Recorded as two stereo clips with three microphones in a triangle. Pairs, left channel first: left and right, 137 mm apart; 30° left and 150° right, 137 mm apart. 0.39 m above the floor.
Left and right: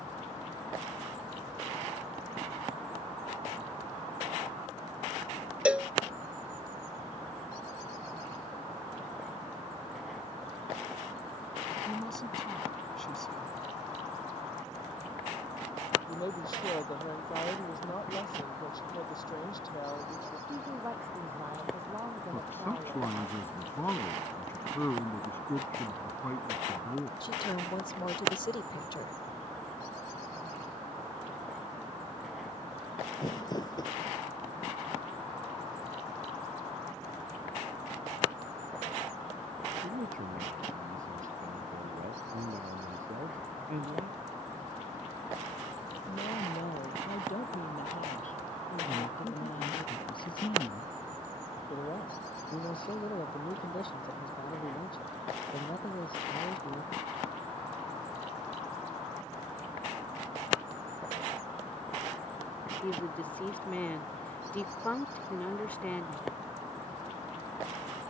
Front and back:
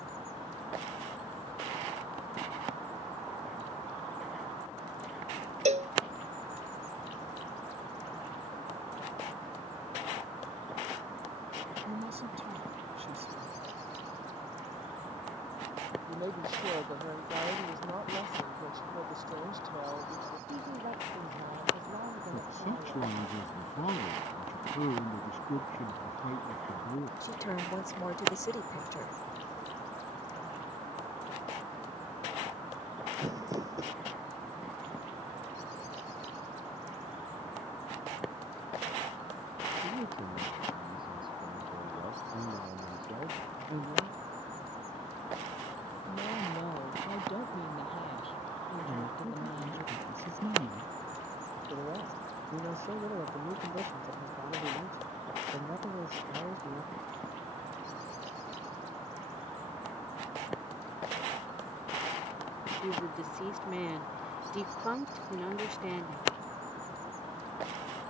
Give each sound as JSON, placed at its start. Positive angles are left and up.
{"t": 5.7, "sound": "a cowbell", "azimuth_deg": -170}
{"t": 11.8, "sound": "a woman speaking", "azimuth_deg": 175}
{"t": 16.1, "sound": "a woman speaking", "azimuth_deg": 150}
{"t": 20.5, "sound": "a woman speaking", "azimuth_deg": -160}
{"t": 22.3, "sound": "a man speaking", "azimuth_deg": 20}
{"t": 27.2, "sound": "a woman speaking", "azimuth_deg": 75}
{"t": 33.2, "sound": "crumpling", "azimuth_deg": 150}
{"t": 39.8, "sound": "a man speaking", "azimuth_deg": -100}
{"t": 46.1, "sound": "a woman speaking", "azimuth_deg": 75}
{"t": 48.9, "sound": "a woman speaking", "azimuth_deg": 140}
{"t": 51.7, "sound": "a man speaking", "azimuth_deg": 140}
{"t": 62.8, "sound": "a woman speaking", "azimuth_deg": 140}